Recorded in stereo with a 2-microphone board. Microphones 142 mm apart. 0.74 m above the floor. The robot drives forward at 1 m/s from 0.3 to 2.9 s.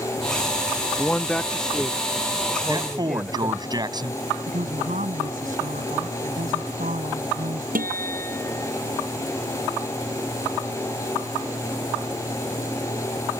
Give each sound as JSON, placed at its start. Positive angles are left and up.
{"t": 1.0, "sound": "a man speaking", "side_deg": 10}
{"t": 2.7, "sound": "a man speaking", "side_deg": -30}
{"t": 4.5, "sound": "a woman speaking", "side_deg": -70}
{"t": 7.8, "sound": "a guitar", "side_deg": -85}